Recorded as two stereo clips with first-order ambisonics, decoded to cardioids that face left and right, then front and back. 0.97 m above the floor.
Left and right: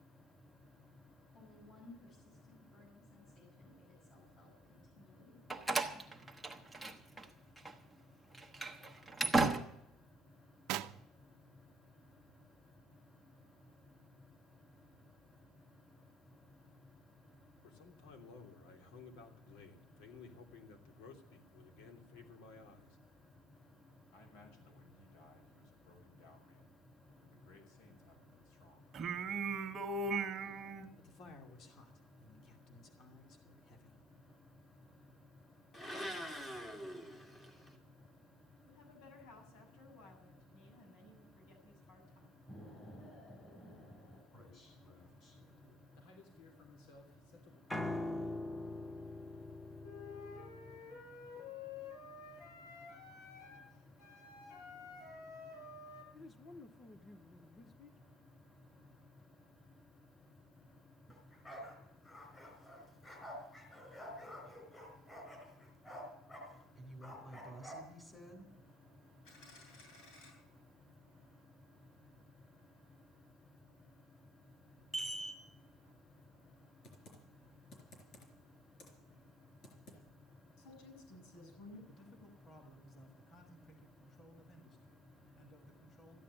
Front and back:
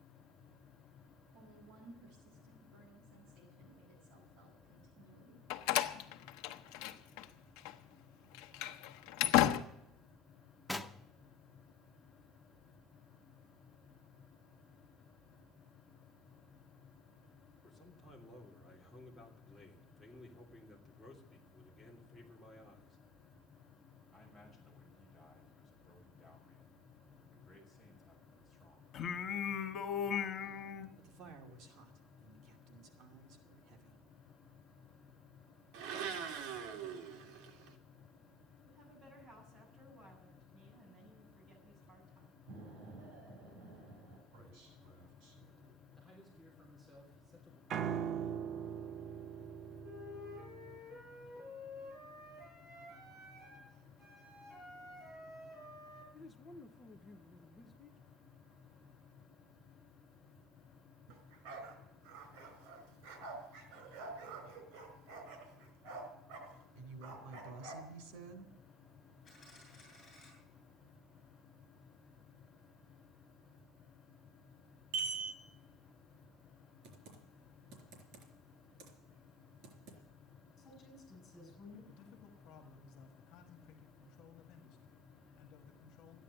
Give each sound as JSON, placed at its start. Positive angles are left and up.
{"t": 1.3, "sound": "a woman speaking", "azimuth_deg": 140, "distance_m": 8.0}
{"t": 5.5, "sound": "a door slam", "azimuth_deg": -5, "distance_m": 1.0}
{"t": 10.7, "sound": "knocking", "azimuth_deg": -85, "distance_m": 0.6}
{"t": 17.6, "sound": "a man speaking", "azimuth_deg": 85, "distance_m": 3.0}
{"t": 24.1, "sound": "a man speaking", "azimuth_deg": 90, "distance_m": 6.0}
{"t": 28.9, "sound": "singing", "azimuth_deg": -40, "distance_m": 1.1}
{"t": 31.0, "sound": "a man speaking", "azimuth_deg": 140, "distance_m": 2.5}
{"t": 35.7, "sound": "a blender", "azimuth_deg": 160, "distance_m": 2.5}
{"t": 38.6, "sound": "a woman speaking", "azimuth_deg": 105, "distance_m": 7.0}
{"t": 42.5, "sound": "an explosion", "azimuth_deg": 155, "distance_m": 7.0}
{"t": 44.3, "sound": "a man speaking", "azimuth_deg": 140, "distance_m": 9.0}
{"t": 46.0, "sound": "a man speaking", "azimuth_deg": 95, "distance_m": 3.5}
{"t": 47.7, "sound": "a piano", "azimuth_deg": 165, "distance_m": 0.6}
{"t": 49.8, "sound": "a flute", "azimuth_deg": 100, "distance_m": 6.5}
{"t": 56.1, "sound": "a man speaking", "azimuth_deg": 50, "distance_m": 0.8}
{"t": 61.1, "sound": "a dog barking", "azimuth_deg": 160, "distance_m": 4.5}
{"t": 66.8, "sound": "a woman speaking", "azimuth_deg": 170, "distance_m": 3.5}
{"t": 69.2, "sound": "a dropped coin", "azimuth_deg": 65, "distance_m": 8.0}
{"t": 74.9, "sound": "a chime", "azimuth_deg": 175, "distance_m": 3.0}
{"t": 76.8, "sound": "typing on a keyboard", "azimuth_deg": 140, "distance_m": 3.5}
{"t": 80.6, "sound": "a woman speaking", "azimuth_deg": 65, "distance_m": 7.5}
{"t": 81.9, "sound": "a man speaking", "azimuth_deg": 25, "distance_m": 2.0}